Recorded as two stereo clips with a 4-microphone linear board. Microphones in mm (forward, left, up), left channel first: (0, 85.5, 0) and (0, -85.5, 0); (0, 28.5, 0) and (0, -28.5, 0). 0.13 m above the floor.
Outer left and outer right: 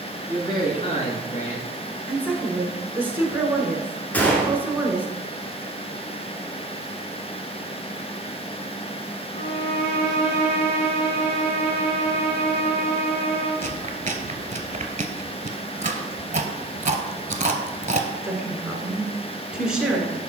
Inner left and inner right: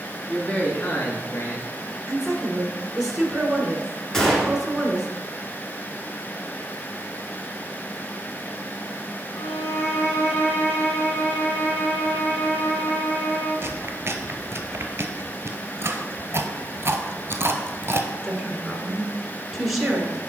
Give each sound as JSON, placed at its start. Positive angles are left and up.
{"t": 0.3, "sound": "a man speaking", "side_deg": 15, "distance_m": 1.2}
{"t": 2.1, "sound": "a woman speaking", "side_deg": -10, "distance_m": 1.1}
{"t": 4.1, "sound": "a gunshot", "side_deg": 10, "distance_m": 1.4}
{"t": 9.3, "sound": "a violin", "side_deg": 50, "distance_m": 3.0}
{"t": 13.6, "sound": "chewing", "side_deg": -45, "distance_m": 0.7}
{"t": 18.2, "sound": "a woman speaking", "side_deg": -5, "distance_m": 1.5}